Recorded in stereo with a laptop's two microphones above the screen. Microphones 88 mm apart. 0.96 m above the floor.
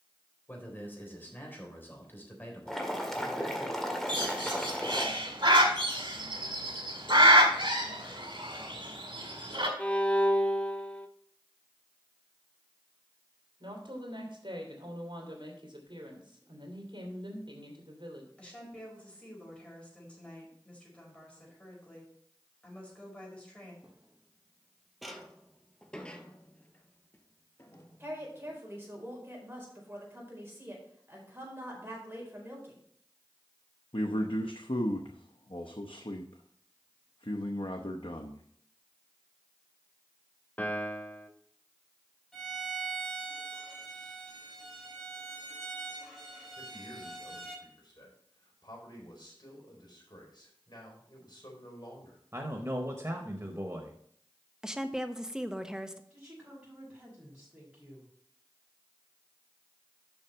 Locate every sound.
0.5 s a man speaking: 25° left (ahead or behind), 3.5 m
2.7 s boiling: 5° left (ahead or behind), 1.8 m
4.1 s a bird: 75° right (ahead or behind), 1.5 m
9.8 s a violin: 15° left (ahead or behind), 0.7 m
13.6 s a woman speaking: 70° right (ahead or behind), 3 m
18.4 s a woman speaking: 15° left (ahead or behind), 5 m
23.8 s footsteps: 5° right (ahead or behind), 1.7 m; by 28.6 s 30° left (ahead or behind), 1.3 m
28.0 s a woman speaking: 25° right (ahead or behind), 4.5 m
33.9 s a man speaking: 80° left, 0.8 m
40.6 s a piano: 20° left (ahead or behind), 0.9 m
42.3 s a violin: 5° left (ahead or behind), 5 m
46.6 s a man speaking: 55° left (ahead or behind), 4 m
52.3 s a man speaking: 35° right (ahead or behind), 0.8 m
54.6 s a woman speaking: 5° right (ahead or behind), 0.7 m
56.1 s a woman speaking: 15° right (ahead or behind), 5 m